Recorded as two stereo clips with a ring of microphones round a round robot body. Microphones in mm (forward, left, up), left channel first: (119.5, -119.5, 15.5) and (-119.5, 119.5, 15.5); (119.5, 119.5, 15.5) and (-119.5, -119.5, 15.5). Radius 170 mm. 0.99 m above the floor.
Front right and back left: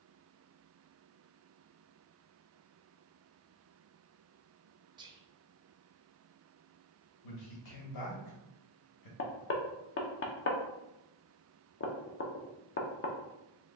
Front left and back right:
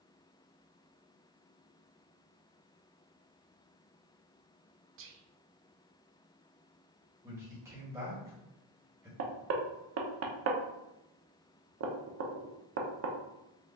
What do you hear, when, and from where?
5.0 s whispering: 155° right, 0.6 m
7.2 s a man speaking: 55° right, 1.6 m
9.2 s knocking: 95° right, 0.7 m